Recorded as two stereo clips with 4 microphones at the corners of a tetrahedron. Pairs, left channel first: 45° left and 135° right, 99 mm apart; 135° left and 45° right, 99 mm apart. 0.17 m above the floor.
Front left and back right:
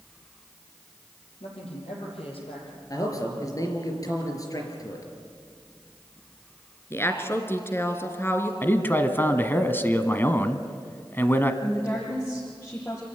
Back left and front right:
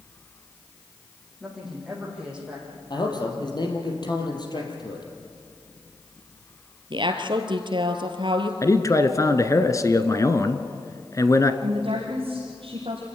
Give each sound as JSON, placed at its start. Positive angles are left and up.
{"t": 1.4, "sound": "a woman speaking", "azimuth_deg": 45, "distance_m": 7.0}
{"t": 2.9, "sound": "a man speaking", "azimuth_deg": 95, "distance_m": 4.0}
{"t": 6.9, "sound": "a woman speaking", "azimuth_deg": -20, "distance_m": 2.5}
{"t": 8.6, "sound": "a man speaking", "azimuth_deg": 100, "distance_m": 1.4}
{"t": 11.6, "sound": "a woman speaking", "azimuth_deg": -20, "distance_m": 4.5}